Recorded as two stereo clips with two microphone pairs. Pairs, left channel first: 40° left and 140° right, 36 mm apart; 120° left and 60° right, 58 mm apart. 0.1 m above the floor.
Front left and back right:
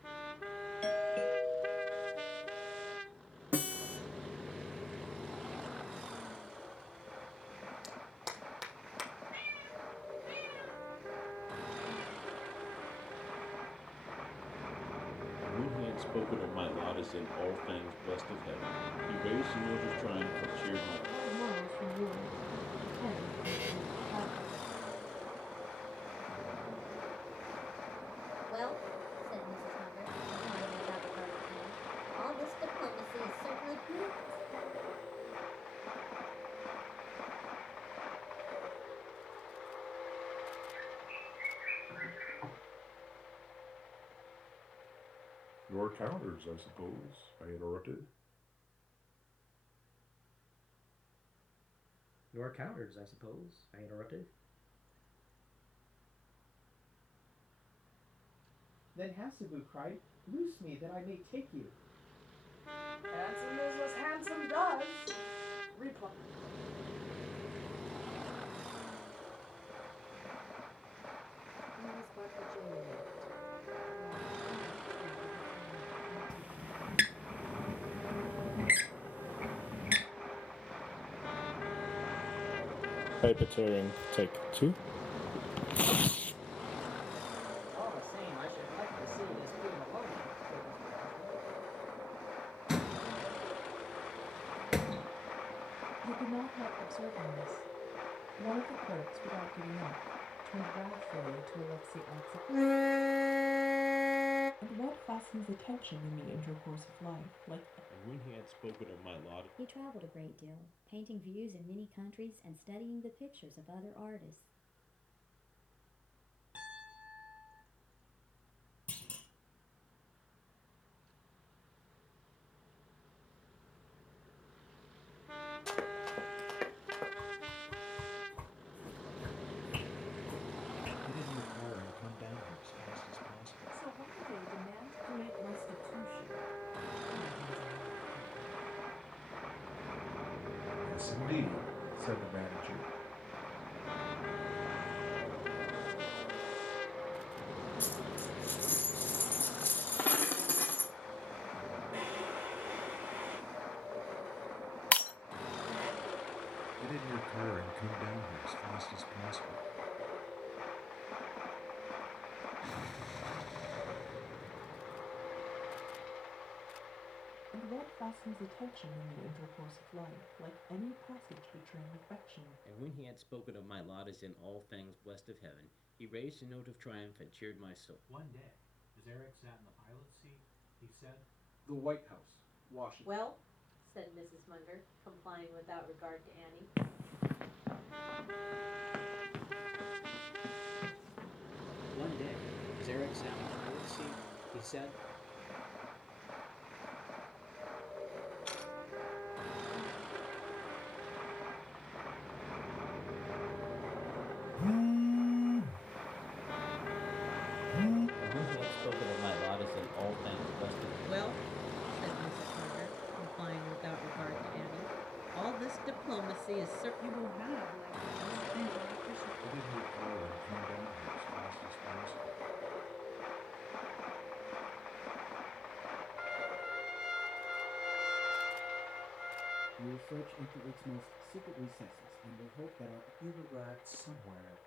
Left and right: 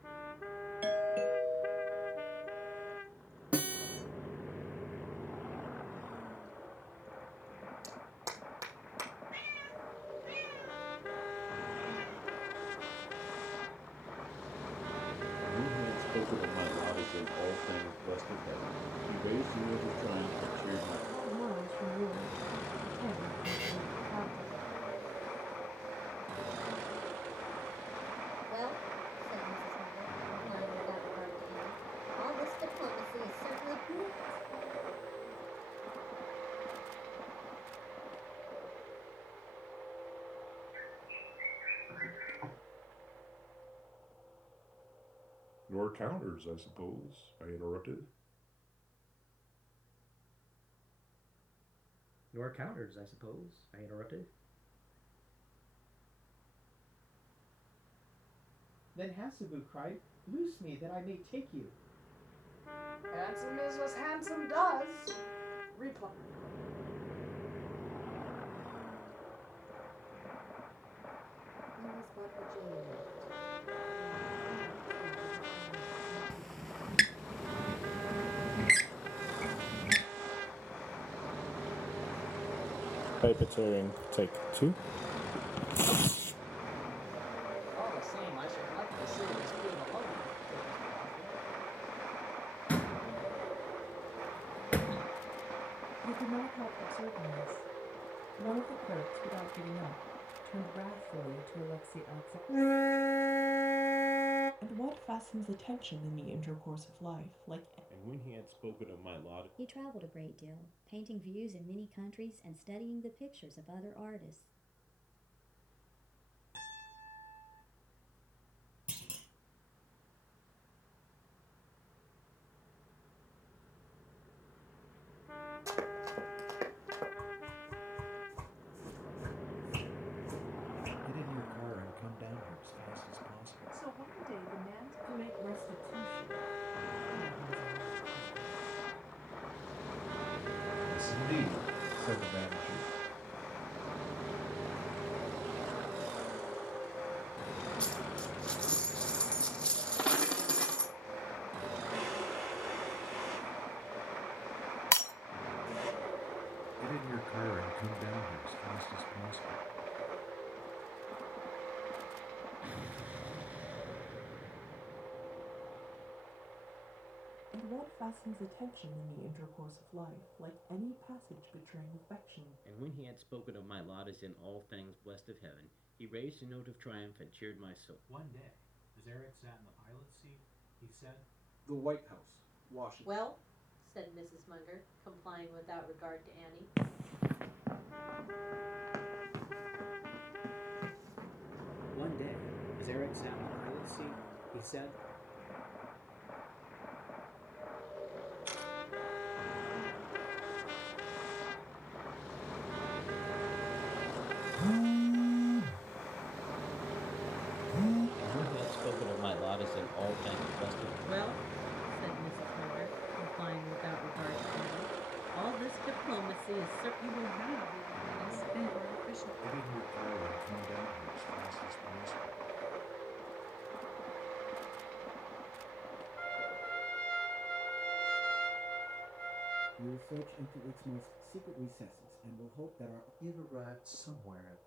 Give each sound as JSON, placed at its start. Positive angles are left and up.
{"t": 0.8, "sound": "a doorbell", "azimuth_deg": -15, "distance_m": 3.0}
{"t": 3.5, "sound": "a guitar", "azimuth_deg": -130, "distance_m": 5.0}
{"t": 7.8, "sound": "a clap", "azimuth_deg": -60, "distance_m": 3.0}
{"t": 9.3, "sound": "a cat meowing", "azimuth_deg": -115, "distance_m": 5.5}
{"t": 15.4, "sound": "a man speaking", "azimuth_deg": -60, "distance_m": 3.5}
{"t": 21.1, "sound": "a woman speaking", "azimuth_deg": -125, "distance_m": 4.5}
{"t": 23.4, "sound": "a buzzer", "azimuth_deg": -130, "distance_m": 2.5}
{"t": 28.5, "sound": "a woman speaking", "azimuth_deg": -75, "distance_m": 4.0}
{"t": 33.9, "sound": "a child speaking", "azimuth_deg": -140, "distance_m": 5.0}
{"t": 40.7, "sound": "a bird", "azimuth_deg": -85, "distance_m": 2.5}
{"t": 45.7, "sound": "a man speaking", "azimuth_deg": -135, "distance_m": 2.5}
{"t": 52.3, "sound": "a man speaking", "azimuth_deg": -105, "distance_m": 1.6}
{"t": 59.0, "sound": "a man speaking", "azimuth_deg": -135, "distance_m": 3.0}
{"t": 63.1, "sound": "a woman speaking", "azimuth_deg": -145, "distance_m": 5.5}
{"t": 65.1, "sound": "a cowbell", "azimuth_deg": -60, "distance_m": 3.5}
{"t": 71.8, "sound": "a woman speaking", "azimuth_deg": -40, "distance_m": 3.0}
{"t": 76.3, "sound": "a squeak", "azimuth_deg": -155, "distance_m": 1.1}
{"t": 83.2, "sound": "tearing paper", "azimuth_deg": 75, "distance_m": 0.5}
{"t": 87.7, "sound": "a man speaking", "azimuth_deg": -145, "distance_m": 5.0}
{"t": 92.7, "sound": "a door slam", "azimuth_deg": 150, "distance_m": 1.1}
{"t": 96.0, "sound": "a woman speaking", "azimuth_deg": 160, "distance_m": 2.0}
{"t": 102.5, "sound": "a flute", "azimuth_deg": 125, "distance_m": 0.7}
{"t": 104.6, "sound": "a woman speaking", "azimuth_deg": 30, "distance_m": 2.5}
{"t": 107.9, "sound": "a man speaking", "azimuth_deg": -20, "distance_m": 1.7}
{"t": 109.6, "sound": "a woman speaking", "azimuth_deg": -140, "distance_m": 2.5}
{"t": 116.5, "sound": "a piano", "azimuth_deg": -105, "distance_m": 4.0}
{"t": 118.9, "sound": "a clunk", "azimuth_deg": 5, "distance_m": 3.0}
{"t": 125.7, "sound": "running footsteps", "azimuth_deg": -40, "distance_m": 2.0}
{"t": 127.2, "sound": "a whoosh", "azimuth_deg": -100, "distance_m": 5.5}
{"t": 131.1, "sound": "a man speaking", "azimuth_deg": -20, "distance_m": 2.5}
{"t": 133.7, "sound": "a woman speaking", "azimuth_deg": -140, "distance_m": 5.0}
{"t": 135.1, "sound": "a woman speaking", "azimuth_deg": -110, "distance_m": 2.5}
{"t": 140.8, "sound": "a man speaking", "azimuth_deg": -130, "distance_m": 6.0}
{"t": 147.8, "sound": "a dropped coin", "azimuth_deg": 45, "distance_m": 1.3}
{"t": 151.9, "sound": "a drawer", "azimuth_deg": -150, "distance_m": 3.5}
{"t": 154.9, "sound": "breaking glass", "azimuth_deg": 80, "distance_m": 0.8}
{"t": 156.8, "sound": "a man speaking", "azimuth_deg": 130, "distance_m": 1.5}
{"t": 162.6, "sound": "an explosion", "azimuth_deg": -35, "distance_m": 1.0}
{"t": 167.5, "sound": "a woman speaking", "azimuth_deg": -25, "distance_m": 3.5}
{"t": 172.7, "sound": "a man speaking", "azimuth_deg": -50, "distance_m": 1.2}
{"t": 178.1, "sound": "a man speaking", "azimuth_deg": -110, "distance_m": 6.5}
{"t": 181.7, "sound": "a man speaking", "azimuth_deg": -100, "distance_m": 5.0}
{"t": 183.1, "sound": "a woman speaking", "azimuth_deg": -145, "distance_m": 4.5}
{"t": 186.8, "sound": "running footsteps", "azimuth_deg": -165, "distance_m": 0.6}
{"t": 191.9, "sound": "a man speaking", "azimuth_deg": 105, "distance_m": 1.4}
{"t": 198.4, "sound": "a camera shutter", "azimuth_deg": -15, "distance_m": 3.5}
{"t": 204.6, "sound": "a phone buzzing", "azimuth_deg": 85, "distance_m": 1.4}
{"t": 208.2, "sound": "a man speaking", "azimuth_deg": -165, "distance_m": 3.0}
{"t": 211.1, "sound": "a woman speaking", "azimuth_deg": -75, "distance_m": 1.4}
{"t": 217.0, "sound": "a woman speaking", "azimuth_deg": -150, "distance_m": 2.5}
{"t": 219.4, "sound": "a man speaking", "azimuth_deg": -155, "distance_m": 2.5}
{"t": 226.2, "sound": "a trumpet", "azimuth_deg": 165, "distance_m": 1.9}
{"t": 229.8, "sound": "a man speaking", "azimuth_deg": -80, "distance_m": 1.6}
{"t": 233.2, "sound": "a man speaking", "azimuth_deg": -130, "distance_m": 4.5}